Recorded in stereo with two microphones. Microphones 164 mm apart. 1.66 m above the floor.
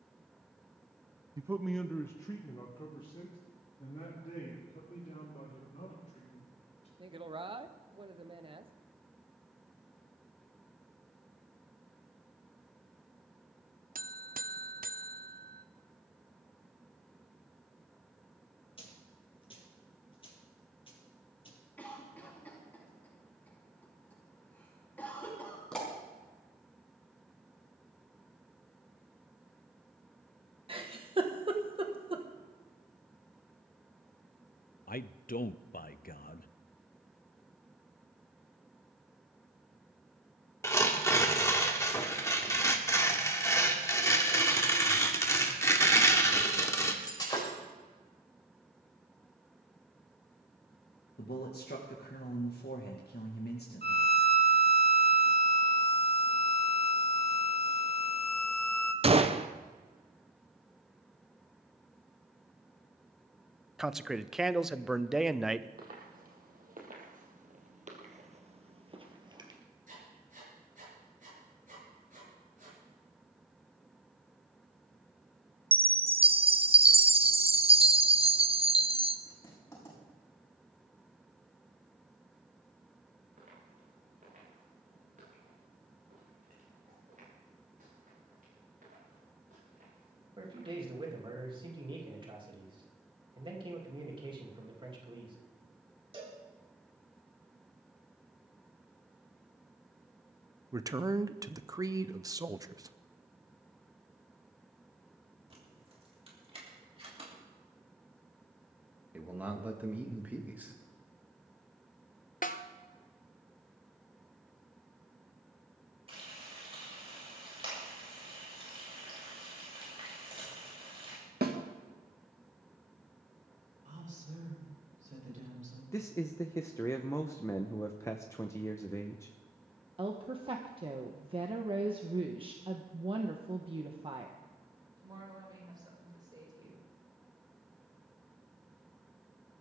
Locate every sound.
1.4 s a man speaking: 25° right (ahead or behind), 0.6 m; by 6.9 s 40° left (ahead or behind), 5.5 m
7.0 s a woman speaking: 30° right (ahead or behind), 0.9 m
13.9 s a buzzer: 60° right (ahead or behind), 0.5 m
18.8 s a dropped coin: 35° left (ahead or behind), 3.5 m
21.8 s a cough: 10° left (ahead or behind), 3.5 m
25.7 s a pop: 5° left (ahead or behind), 4.5 m
30.7 s a giggle: 35° right (ahead or behind), 1.5 m
34.9 s a man speaking: 60° left (ahead or behind), 0.5 m
40.6 s tearing paper: 20° left (ahead or behind), 1.7 m
47.0 s breaking glass: 25° left (ahead or behind), 5 m
51.2 s a man speaking: 85° left, 1.8 m
53.8 s a violin: 40° left (ahead or behind), 1.1 m
59.0 s a gunshot: 35° right (ahead or behind), 0.8 m
63.8 s a man speaking: centre (ahead or behind), 0.5 m
65.8 s footsteps: 65° right (ahead or behind), 3.5 m; by 69.6 s 25° right (ahead or behind), 2 m
69.9 s writing: 55° right (ahead or behind), 8.5 m
75.7 s a chime: 35° right (ahead or behind), 0.8 m
79.2 s writing: 20° left (ahead or behind), 7 m
83.4 s footsteps: 55° right (ahead or behind), 7.5 m
90.4 s a man speaking: 30° right (ahead or behind), 3 m
96.1 s a cowbell: 30° right (ahead or behind), 3 m
100.7 s a man speaking: 20° right (ahead or behind), 0.6 m
105.5 s keys jangling: 40° right (ahead or behind), 3 m
109.1 s a man speaking: 10° right (ahead or behind), 1.7 m
112.4 s a snare drum: 55° left (ahead or behind), 0.9 m
116.1 s frying: 35° right (ahead or behind), 7.5 m
121.4 s a snare drum: 75° right (ahead or behind), 1.9 m
123.8 s a woman speaking: 50° right (ahead or behind), 6.5 m
125.9 s a man speaking: 15° left (ahead or behind), 0.8 m
130.0 s a woman speaking: 35° right (ahead or behind), 1.1 m
135.0 s a woman speaking: 25° right (ahead or behind), 6 m